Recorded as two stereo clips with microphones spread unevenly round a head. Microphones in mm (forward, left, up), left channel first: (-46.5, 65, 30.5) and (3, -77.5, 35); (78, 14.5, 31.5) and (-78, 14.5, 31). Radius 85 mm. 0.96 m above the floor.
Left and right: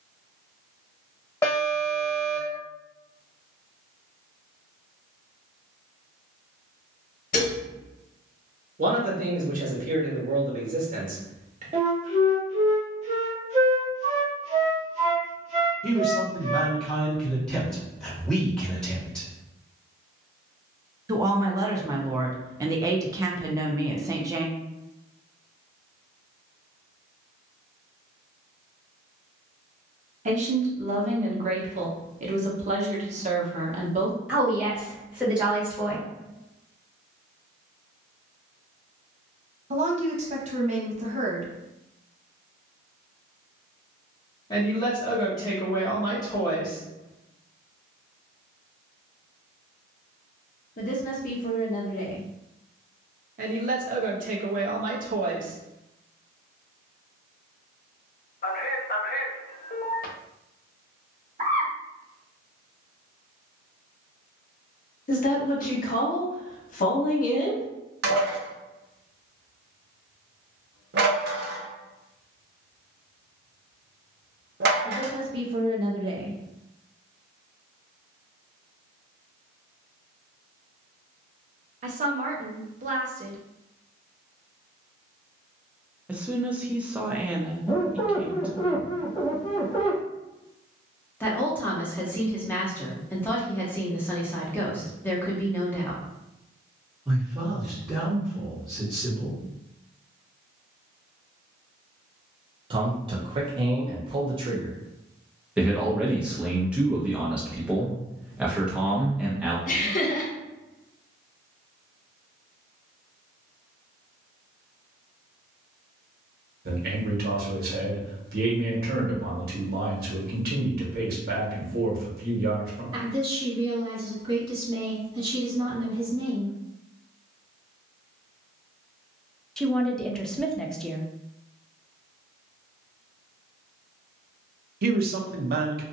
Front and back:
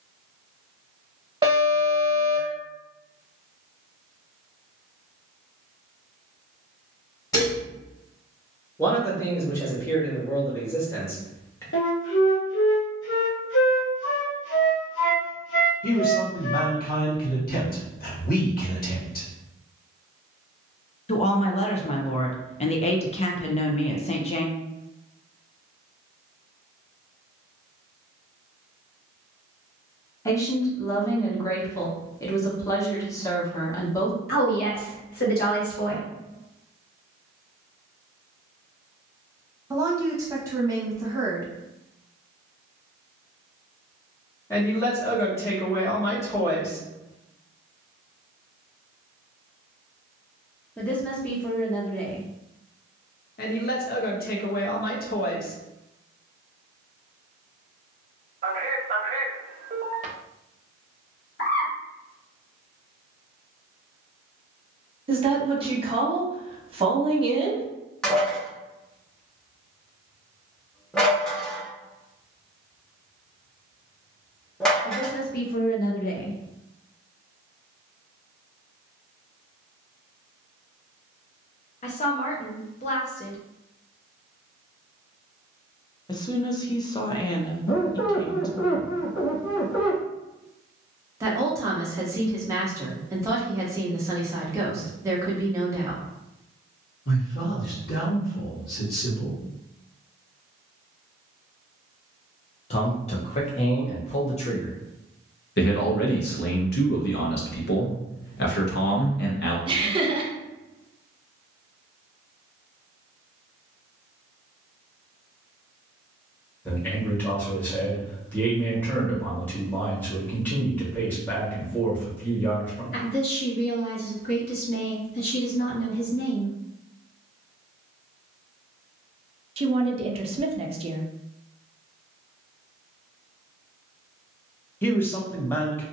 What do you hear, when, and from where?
1.4 s an alarm: 160° left, 1.5 m
7.3 s dishes clattering: 70° left, 1.5 m
8.8 s a man speaking: 70° right, 1.3 m
11.7 s a flute: 20° right, 0.7 m
15.8 s a man speaking: 25° left, 1.3 m
21.1 s a woman speaking: 15° right, 0.5 m
30.2 s a woman speaking: 65° right, 1.0 m
34.3 s a woman speaking: 10° left, 1.4 m
39.7 s a woman speaking: 110° right, 0.9 m
44.5 s a man speaking: 65° left, 1.0 m
50.8 s a woman speaking: 80° left, 0.7 m
53.4 s a man speaking: 30° right, 0.7 m
58.4 s a man speaking: 140° left, 0.8 m
61.4 s a bird: 20° right, 1.2 m
65.1 s a woman speaking: 130° left, 1.0 m
68.0 s dishes clattering: 85° right, 0.8 m
74.8 s a woman speaking: 15° right, 0.7 m
81.8 s a woman speaking: 35° right, 0.8 m
86.1 s a woman speaking: straight ahead, 0.6 m
87.7 s a squeak: 25° left, 1.6 m
91.2 s a woman speaking: 155° left, 0.8 m
97.0 s a man speaking: 5° left, 1.2 m
102.7 s a man speaking: 25° right, 0.6 m
105.6 s a man speaking: 10° left, 0.9 m
109.7 s laughter: 125° left, 0.8 m
116.7 s a man speaking: 80° right, 1.2 m
122.9 s a woman speaking: 10° right, 1.9 m
129.6 s a woman speaking: 170° right, 0.6 m
134.8 s a man speaking: 75° right, 0.6 m